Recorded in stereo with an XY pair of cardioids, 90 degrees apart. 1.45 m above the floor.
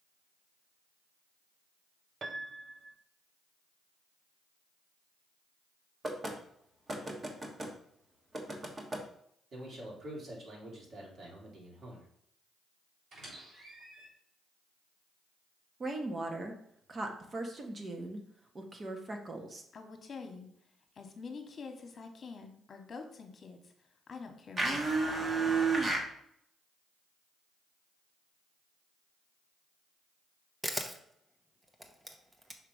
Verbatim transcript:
Then we shall approve such language as that of Diomed and Homer. Rainwater, caught the first of June, will cure freckles. I will tell you, as many kids as I can are goats and kids. I don't care what.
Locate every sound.
2.2 s a piano: 50° right, 0.7 m
6.0 s knocking: 30° right, 1.3 m
9.5 s a man speaking: 55° right, 2.5 m
13.1 s a squeak: 65° right, 3.5 m
15.8 s a woman speaking: 35° right, 1.3 m
19.7 s a woman speaking: 50° left, 1.2 m
24.6 s a blender: 35° right, 1.4 m
30.6 s a camera shutter: 15° right, 0.9 m